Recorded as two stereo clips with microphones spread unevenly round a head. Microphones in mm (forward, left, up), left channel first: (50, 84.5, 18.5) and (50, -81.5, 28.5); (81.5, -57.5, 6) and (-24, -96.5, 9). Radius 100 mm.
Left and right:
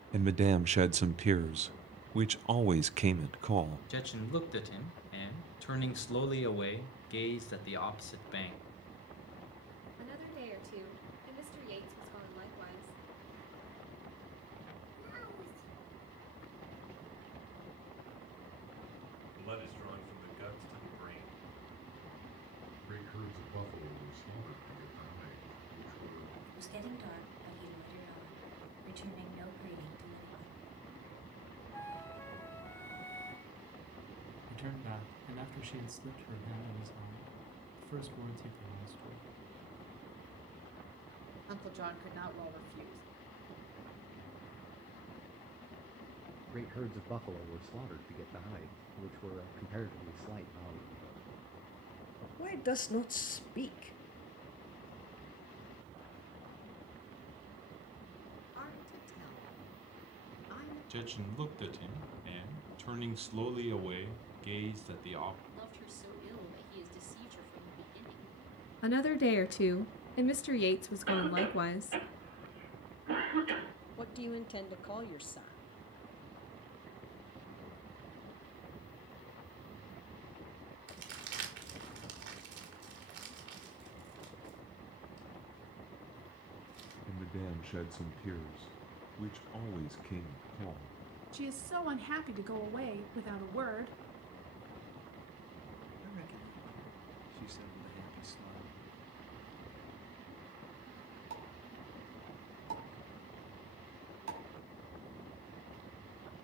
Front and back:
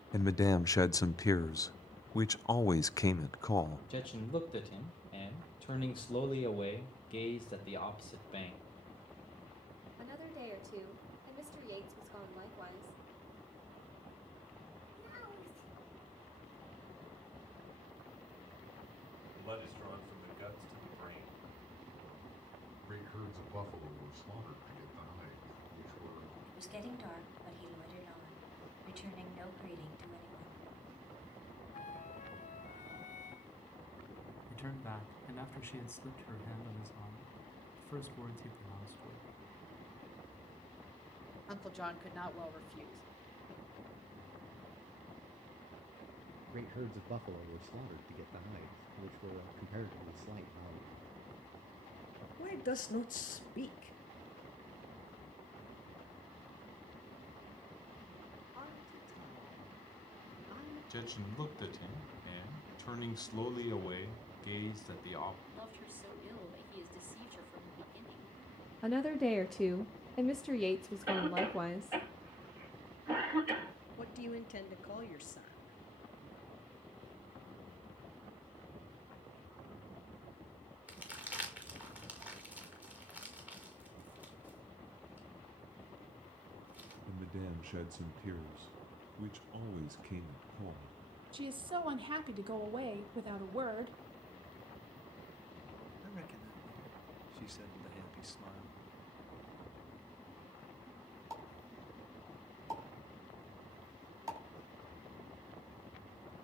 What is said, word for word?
and Madame shed some tears, which always came at call. Chechen looked at him and, turning slowly away, gazed at the opposite bank. Another day or two, and Mister Yates was gone likewise. Blood is drawn from the guts to the brain. Great herds of buffalo were slaughtered to get the hides, which were... It was getting dark, but he loitered on, returning no greeting to anyone. He turned back, and after she had slipped her hand on his arm, the first words he pronounced were, Uncle John could not well refuse. Great herds of buffalo were slaughtered to get the hides, which were of comparatively slight value. Why dost not speak? Chechen looked at him and, turning slowly away, gazed at the op. Loved her so ill that he has deceived her from the beginning. Another day or two, and Mister Yates was gone likewise. What do you intend to call your son? And Madame shed some tears, which always came at call. She is so unhappy to go away without a word. I reckon that way, she said with a happy smile.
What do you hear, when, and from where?
0.1 s a man speaking: 40° right, 0.6 m
3.9 s a man speaking: 85° left, 1.4 m
10.0 s a woman speaking: 100° right, 4 m
14.9 s a child speaking: 95° right, 10 m
19.4 s a man speaking: 110° right, 6 m
22.9 s a man speaking: 95° right, 9 m
26.5 s a woman speaking: 75° right, 4.5 m
31.7 s a flute: 15° left, 1.4 m
34.5 s a man speaking: 50° right, 2.5 m
41.5 s a woman speaking: 65° right, 2 m
46.5 s a man speaking: 175° right, 0.6 m
52.4 s a woman speaking: 50° left, 1.4 m
58.5 s a woman speaking: 125° left, 1.8 m
60.9 s a man speaking: 35° right, 1.9 m
65.5 s a woman speaking: 85° right, 3.5 m
68.8 s a woman speaking: 110° left, 0.7 m
71.1 s a cough: 95° right, 10 m
74.0 s a woman speaking: 30° left, 1.2 m
80.9 s crumpling: 85° right, 4.5 m
87.1 s a man speaking: 175° left, 0.7 m
91.3 s a woman speaking: 115° right, 2.0 m
96.0 s a man speaking: 70° right, 2.0 m
101.3 s a pop: 100° right, 8.5 m